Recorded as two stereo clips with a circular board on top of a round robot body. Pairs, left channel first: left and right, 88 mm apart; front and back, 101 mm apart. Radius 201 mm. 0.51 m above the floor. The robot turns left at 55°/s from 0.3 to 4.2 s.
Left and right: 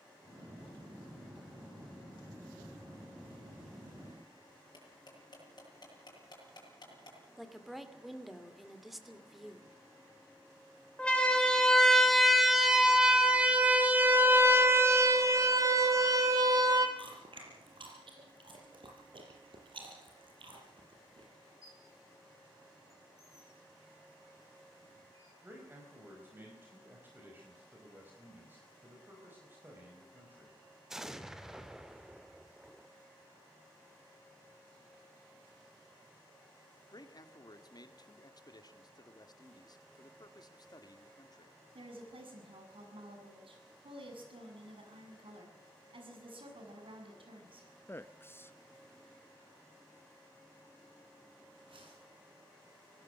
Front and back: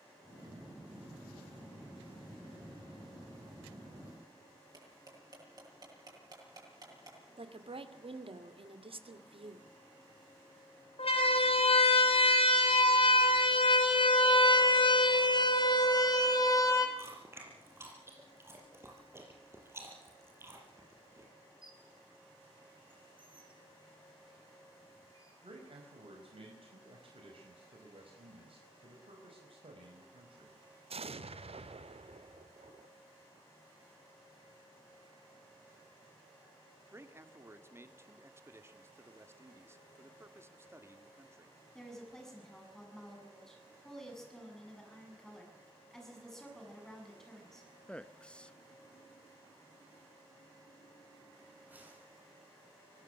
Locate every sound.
4.7 s cutlery clinking: 130° left, 7.5 m
7.4 s a woman speaking: straight behind, 2.5 m
11.0 s a siren: 15° left, 4 m; by 16.9 s 55° right, 4.5 m
17.0 s chewing: 115° right, 6 m
21.6 s a squeak: 145° left, 5 m
25.4 s a man speaking: 155° right, 4.5 m
30.9 s an explosion: 175° right, 1.3 m
36.9 s a man speaking: 120° left, 2.5 m
41.8 s a woman speaking: 85° right, 7.5 m
47.9 s a man speaking: 70° left, 1.1 m
51.7 s a whoosh: 105° right, 8.5 m